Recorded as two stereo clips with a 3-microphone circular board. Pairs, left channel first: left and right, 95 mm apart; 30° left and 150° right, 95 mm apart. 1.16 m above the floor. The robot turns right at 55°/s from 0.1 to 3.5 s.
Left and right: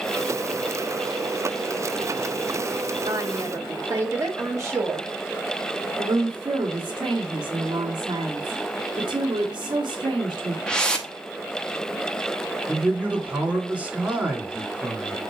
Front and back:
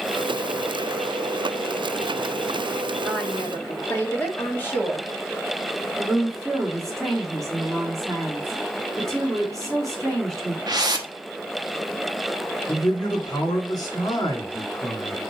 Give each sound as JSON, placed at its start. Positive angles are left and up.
{"t": 3.0, "sound": "a woman speaking", "azimuth_deg": -60, "distance_m": 2.5}
{"t": 6.0, "sound": "a woman speaking", "azimuth_deg": -55, "distance_m": 2.5}
{"t": 10.7, "sound": "a whoosh", "azimuth_deg": 170, "distance_m": 1.1}
{"t": 12.7, "sound": "a man speaking", "azimuth_deg": -15, "distance_m": 3.0}